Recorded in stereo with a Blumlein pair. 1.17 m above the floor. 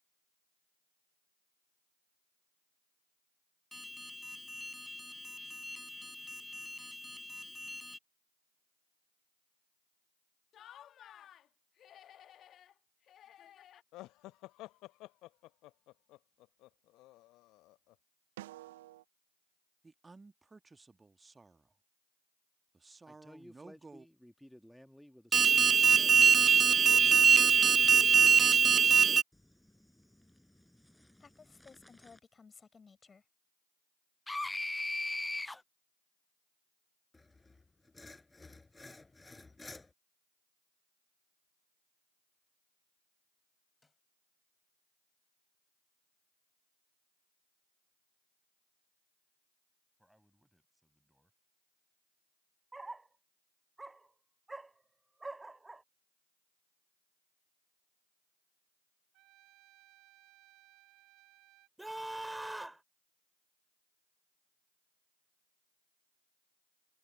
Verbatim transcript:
The unpurchasable sorrow. The sorrow I tell you, no gold. Repeated Lamley with a. Practice this until it becomes second nature. I would wit it, said the dwarf.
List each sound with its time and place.
3.7 s an alarm: 5° left
10.5 s laughter: 30° left
13.9 s laughter: 35° left
18.4 s a snare drum: 55° right
19.8 s a woman speaking: 10° right
23.1 s a man speaking: straight ahead
25.3 s an alarm: 20° right
29.3 s crumpling: straight ahead
31.2 s a woman speaking: 15° left
34.3 s a scream: 5° left
37.1 s sawing: 5° left
43.8 s a snare drum: 10° left
50.0 s a man speaking: straight ahead
52.7 s a dog barking: 10° right
59.1 s a trumpet: 40° right
61.8 s a scream: 5° right